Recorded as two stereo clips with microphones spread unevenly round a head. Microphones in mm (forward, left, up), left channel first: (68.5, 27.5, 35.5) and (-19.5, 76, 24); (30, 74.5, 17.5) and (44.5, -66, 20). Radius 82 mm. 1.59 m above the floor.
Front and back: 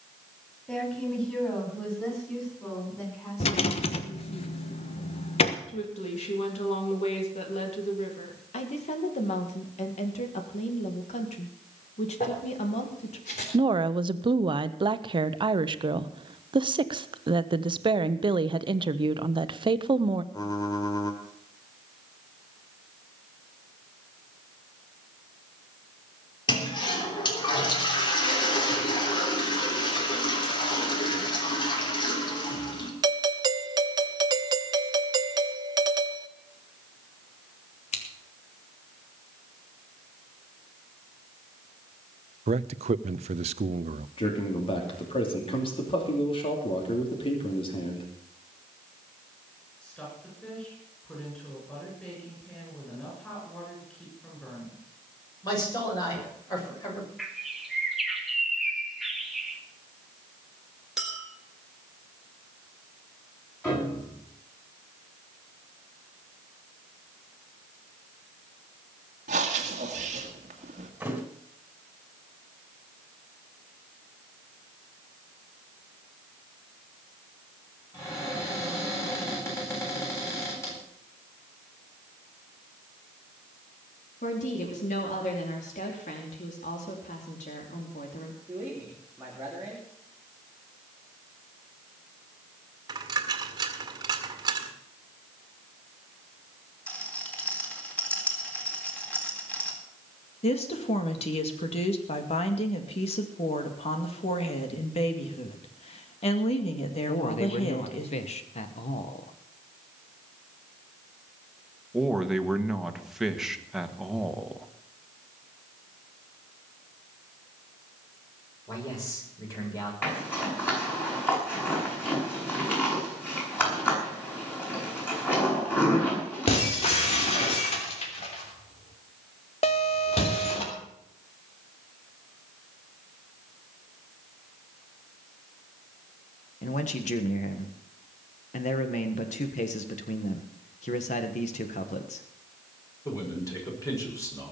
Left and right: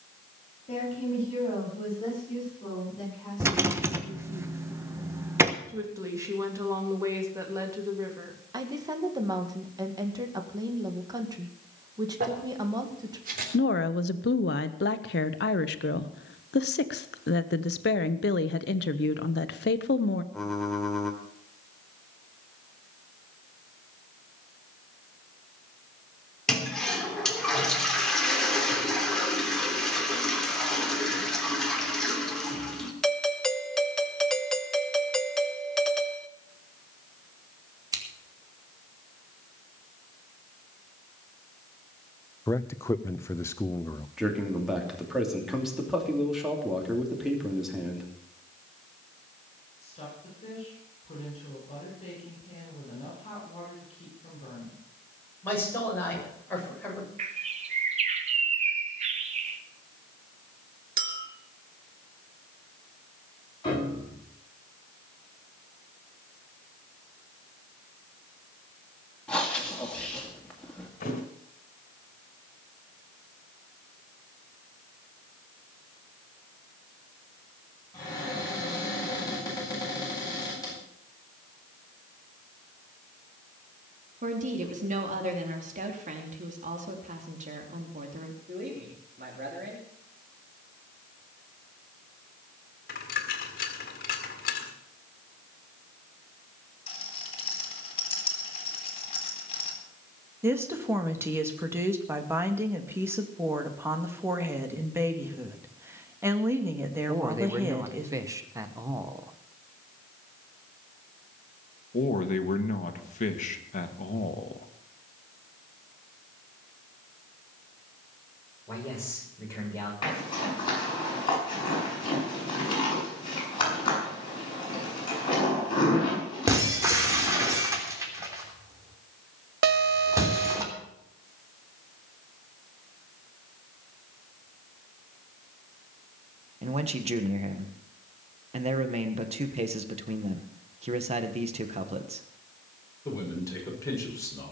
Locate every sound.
0.7 s a woman speaking: 50° left, 9.5 m; by 4.4 s 30° left, 13.5 m
3.4 s a rattle: 15° right, 1.2 m
5.7 s a woman speaking: 15° right, 3.5 m
8.5 s a woman speaking: 20° right, 2.5 m
12.2 s crumpling: 60° right, 3.5 m
13.5 s a woman speaking: 110° left, 0.9 m
20.3 s typing on a keyboard: 5° left, 1.8 m
26.5 s a toilet flushing: 10° left, 3 m
33.0 s a doorbell: straight behind, 0.8 m
37.9 s scissors: 20° right, 2 m
42.5 s a man speaking: 170° left, 0.5 m
44.2 s a man speaking: 5° left, 3 m
49.8 s a woman speaking: 50° left, 8.5 m
55.4 s a man speaking: 20° left, 7.5 m
57.2 s a bird: 115° right, 0.9 m
61.0 s a clink: 120° right, 1.6 m
63.6 s a piano: 35° left, 9.5 m
69.3 s breathing: straight behind, 1.9 m
71.0 s a thud: 70° left, 3 m
77.9 s a cupboard door: 30° left, 9.5 m
84.2 s a woman speaking: 50° right, 3 m
88.5 s a man speaking: 130° right, 3.5 m
92.9 s a dropped coin: 105° left, 1.9 m
96.9 s a rattle: 45° left, 4 m
100.4 s a woman speaking: 10° right, 2 m
107.1 s a man speaking: 15° right, 1.5 m
111.9 s a man speaking: 65° left, 1.7 m
118.7 s a man speaking: 25° left, 7.5 m
120.0 s a zipper: 40° left, 7 m
126.5 s breaking glass: 15° right, 3 m
129.6 s an alarm: 80° right, 0.7 m
136.6 s a man speaking: 40° right, 1.6 m
143.1 s a man speaking: 25° left, 6.5 m